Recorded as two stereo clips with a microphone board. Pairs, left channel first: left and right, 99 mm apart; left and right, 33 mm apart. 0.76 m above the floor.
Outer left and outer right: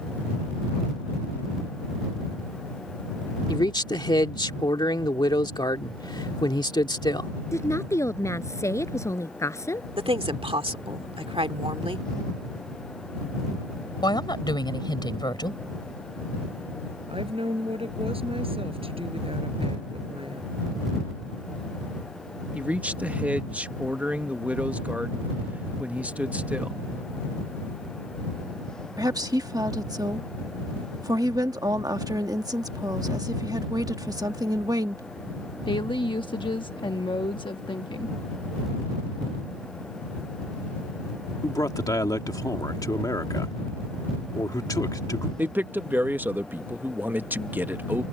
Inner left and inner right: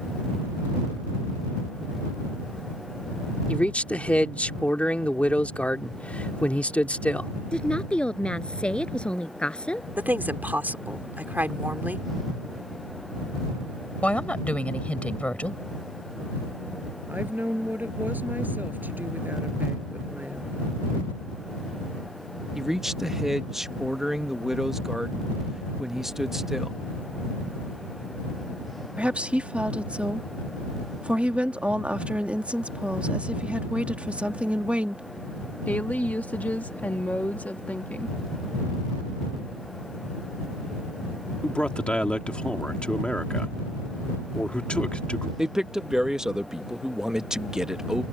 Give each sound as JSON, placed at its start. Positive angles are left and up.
{"t": 3.5, "sound": "a man speaking", "side_deg": 45}
{"t": 7.5, "sound": "a woman speaking", "side_deg": 30}
{"t": 10.0, "sound": "a woman speaking", "side_deg": -70}
{"t": 14.0, "sound": "a woman speaking", "side_deg": 45}
{"t": 17.1, "sound": "a woman speaking", "side_deg": -70}
{"t": 22.6, "sound": "a man speaking", "side_deg": -15}
{"t": 29.0, "sound": "a woman speaking", "side_deg": -40}
{"t": 35.7, "sound": "a woman speaking", "side_deg": 55}
{"t": 41.4, "sound": "a man speaking", "side_deg": 40}
{"t": 45.4, "sound": "a man speaking", "side_deg": -20}